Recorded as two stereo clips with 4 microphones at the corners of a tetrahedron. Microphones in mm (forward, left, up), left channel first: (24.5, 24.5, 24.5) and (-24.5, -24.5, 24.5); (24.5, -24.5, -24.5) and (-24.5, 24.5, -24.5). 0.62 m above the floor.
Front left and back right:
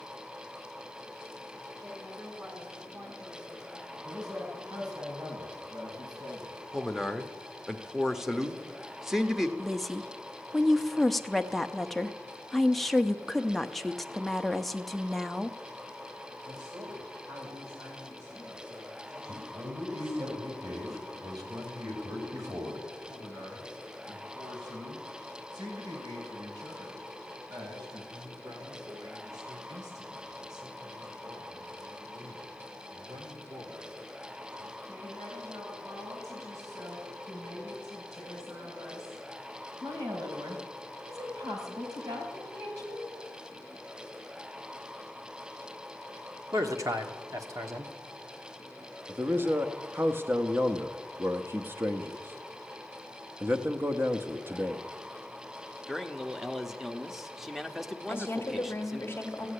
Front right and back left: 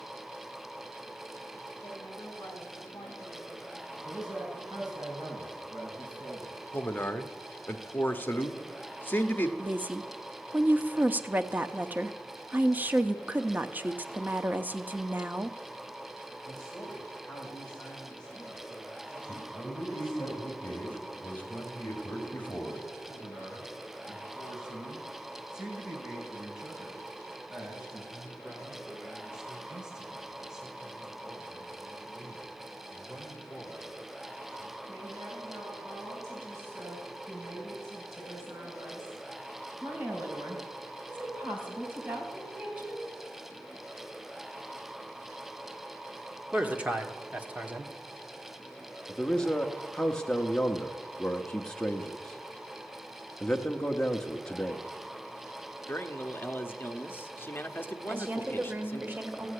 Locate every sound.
1.8 s a woman speaking: 75° right, 3 m; by 5.0 s 95° right, 6 m
4.0 s a man speaking: 150° right, 6 m
6.7 s a man speaking: 50° right, 1.0 m
9.6 s a woman speaking: 130° left, 0.6 m
16.4 s a man speaking: 120° right, 3 m
19.3 s a man speaking: 110° right, 3.5 m
23.1 s a man speaking: 145° right, 3.5 m
28.1 s a man speaking: 145° right, 1.8 m
34.9 s a woman speaking: 175° right, 8.5 m
39.8 s a woman speaking: 160° right, 4 m
46.5 s a man speaking: 160° right, 1.3 m
49.1 s a man speaking: 115° right, 0.8 m
55.9 s a man speaking: 50° right, 0.8 m
58.1 s a woman speaking: 85° left, 1.6 m